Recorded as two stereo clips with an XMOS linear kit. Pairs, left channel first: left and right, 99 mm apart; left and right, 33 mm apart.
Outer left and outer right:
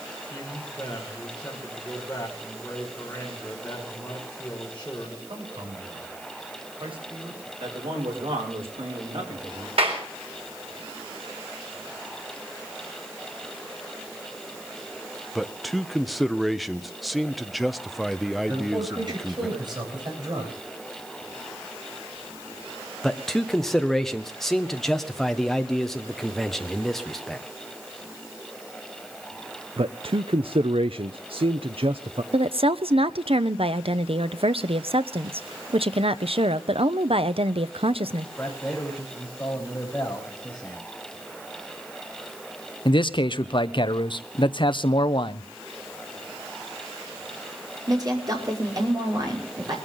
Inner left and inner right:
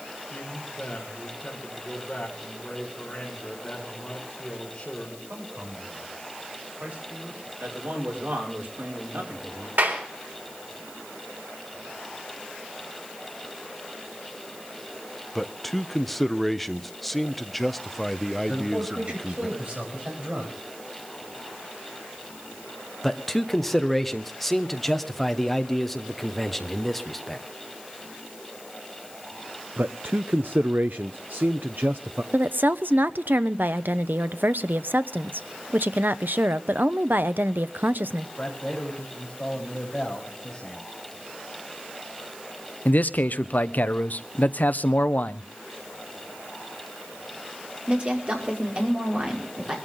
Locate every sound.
0.3 s a man speaking: 15° left (ahead or behind), 5.5 m
5.3 s a man speaking: 65° right (ahead or behind), 8 m
7.6 s a man speaking: 85° right, 6 m
9.8 s a clap: 80° right, 4 m
15.3 s a man speaking: centre (ahead or behind), 0.8 m
18.5 s a man speaking: 50° right (ahead or behind), 9 m
23.0 s a man speaking: 5° left (ahead or behind), 1.3 m
29.8 s a man speaking: 70° right (ahead or behind), 0.6 m
32.3 s a woman speaking: 75° right (ahead or behind), 0.7 m
38.4 s a man speaking: 10° left (ahead or behind), 8 m
42.9 s a man speaking: 55° left (ahead or behind), 0.8 m
47.9 s a woman speaking: 40° right (ahead or behind), 5.5 m